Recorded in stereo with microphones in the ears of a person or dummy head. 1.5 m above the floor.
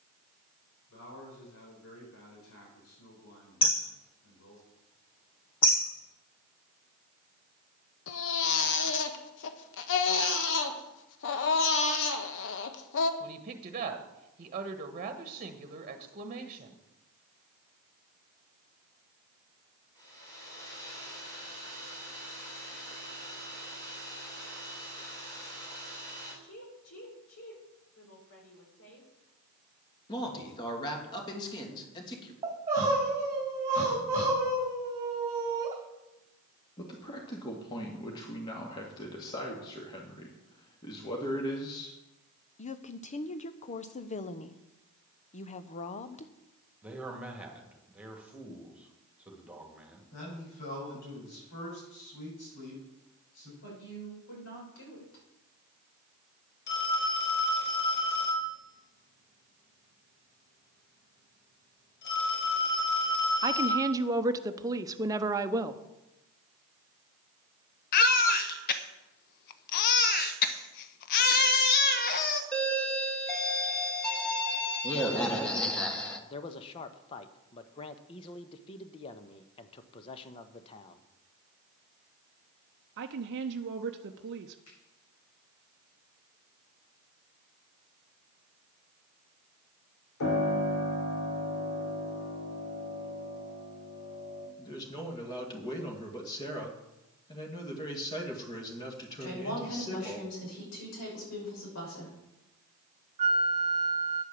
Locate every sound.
0.9 s a man speaking: 85° left, 4.5 m
3.6 s hammering: 20° left (ahead or behind), 0.6 m
8.1 s a baby crying: 70° left (ahead or behind), 1.2 m
13.2 s a woman speaking: 35° right (ahead or behind), 1.2 m
19.9 s a hair dryer: 20° left (ahead or behind), 4.5 m
26.4 s a woman speaking: 85° left, 5 m
30.1 s a man speaking: 30° left (ahead or behind), 3 m
32.4 s crying: 25° right (ahead or behind), 3 m
36.8 s a man speaking: 30° left (ahead or behind), 1.9 m
42.6 s a woman speaking: 35° left (ahead or behind), 0.8 m
46.8 s a man speaking: 5° right (ahead or behind), 2 m
50.1 s a man speaking: 55° left (ahead or behind), 7.5 m
53.6 s a woman speaking: 90° left, 6.5 m
56.7 s a phone ringing: 70° left (ahead or behind), 5 m
63.4 s a woman speaking: 15° right (ahead or behind), 0.9 m
67.9 s a baby crying: 50° left (ahead or behind), 0.7 m
72.5 s a doorbell: 10° left (ahead or behind), 1.5 m
76.3 s a man speaking: 35° left (ahead or behind), 1.0 m
83.0 s a woman speaking: 55° right (ahead or behind), 0.6 m
84.7 s a finger snap: 75° left (ahead or behind), 7 m
90.2 s a piano: 65° left (ahead or behind), 3 m
94.6 s a man speaking: 30° left (ahead or behind), 1.8 m
99.2 s a woman speaking: 85° left, 6 m
103.2 s a flute: 35° right (ahead or behind), 0.7 m